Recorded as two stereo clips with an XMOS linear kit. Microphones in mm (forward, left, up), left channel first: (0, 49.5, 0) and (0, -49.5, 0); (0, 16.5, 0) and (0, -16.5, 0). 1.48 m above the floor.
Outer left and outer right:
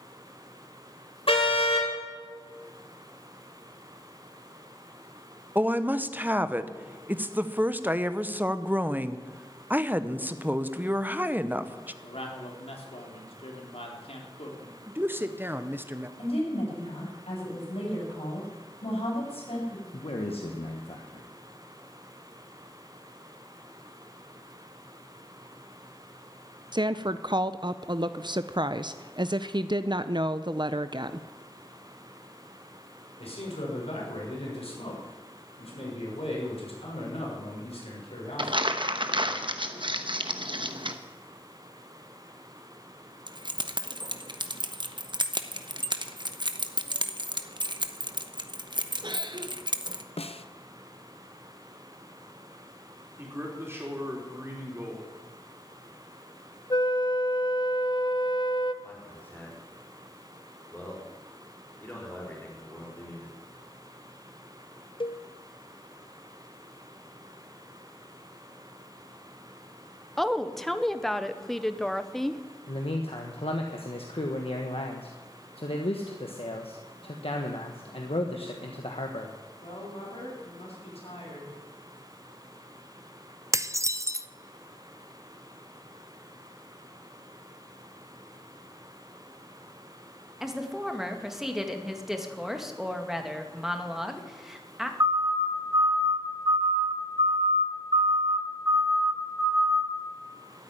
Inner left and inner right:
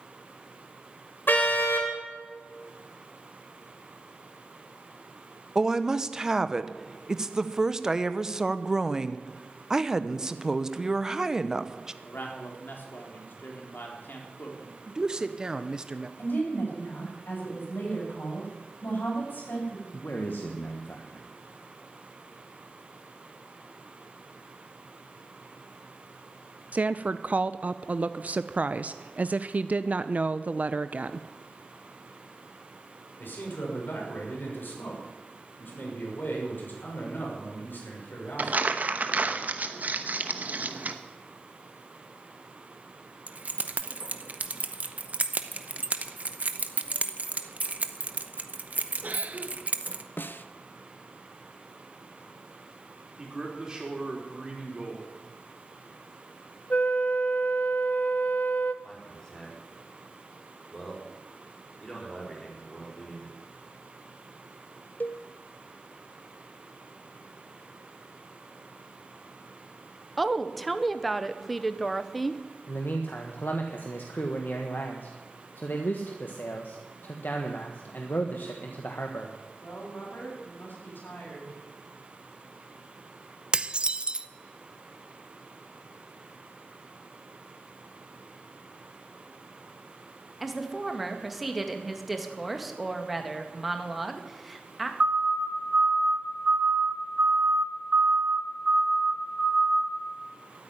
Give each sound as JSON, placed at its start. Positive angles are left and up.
{"t": 1.3, "sound": "a car horn", "side_deg": 70, "distance_m": 3.5}
{"t": 5.5, "sound": "a woman speaking", "side_deg": -15, "distance_m": 0.8}
{"t": 12.0, "sound": "a man speaking", "side_deg": 75, "distance_m": 3.5}
{"t": 14.9, "sound": "a man speaking", "side_deg": -20, "distance_m": 1.1}
{"t": 16.2, "sound": "a woman speaking", "side_deg": 90, "distance_m": 8.5}
{"t": 19.9, "sound": "a man speaking", "side_deg": 75, "distance_m": 1.4}
{"t": 26.7, "sound": "a woman speaking", "side_deg": -50, "distance_m": 0.5}
{"t": 33.2, "sound": "a man speaking", "side_deg": 85, "distance_m": 6.5}
{"t": 38.4, "sound": "crumpling", "side_deg": -55, "distance_m": 1.0}
{"t": 43.3, "sound": "keys jangling", "side_deg": -50, "distance_m": 1.0}
{"t": 50.2, "sound": "a snare drum", "side_deg": 80, "distance_m": 0.8}
{"t": 53.2, "sound": "a man speaking", "side_deg": -25, "distance_m": 4.0}
{"t": 56.7, "sound": "a flute", "side_deg": 50, "distance_m": 0.7}
{"t": 58.8, "sound": "a man speaking", "side_deg": 20, "distance_m": 5.0}
{"t": 65.0, "sound": "a cowbell", "side_deg": 55, "distance_m": 0.6}
{"t": 70.2, "sound": "a woman speaking", "side_deg": 0, "distance_m": 0.9}
{"t": 72.7, "sound": "a man speaking", "side_deg": 75, "distance_m": 1.3}
{"t": 79.6, "sound": "a woman speaking", "side_deg": 85, "distance_m": 8.0}
{"t": 83.5, "sound": "dishes clattering", "side_deg": -30, "distance_m": 0.5}
{"t": 90.4, "sound": "a woman speaking", "side_deg": -5, "distance_m": 1.9}
{"t": 95.0, "sound": "a siren", "side_deg": -35, "distance_m": 3.0}